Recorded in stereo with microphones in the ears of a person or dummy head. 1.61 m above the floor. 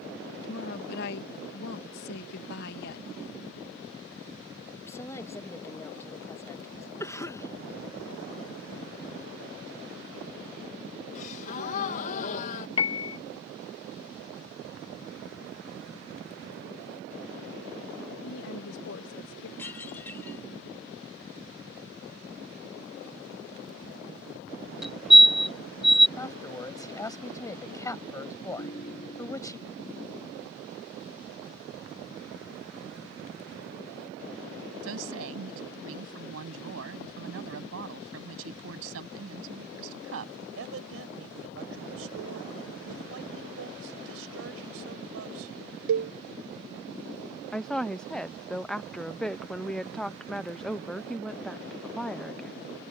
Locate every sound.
0.4 s a woman speaking: 65° left (ahead or behind)
4.8 s a woman speaking: 20° left (ahead or behind)
7.0 s a cough: 15° left (ahead or behind)
11.2 s a gasp: 50° left (ahead or behind)
12.8 s a piano: 30° left (ahead or behind)
18.2 s a woman speaking: 75° left (ahead or behind)
19.6 s dishes clattering: 15° left (ahead or behind)
24.8 s a fire alarm: centre (ahead or behind)
26.2 s a man speaking: 15° left (ahead or behind)
28.6 s a ringtone: 50° left (ahead or behind)
34.8 s a woman speaking: 85° right
40.5 s a man speaking: 80° right
45.9 s a cowbell: 70° right (ahead or behind)
47.5 s a woman speaking: centre (ahead or behind)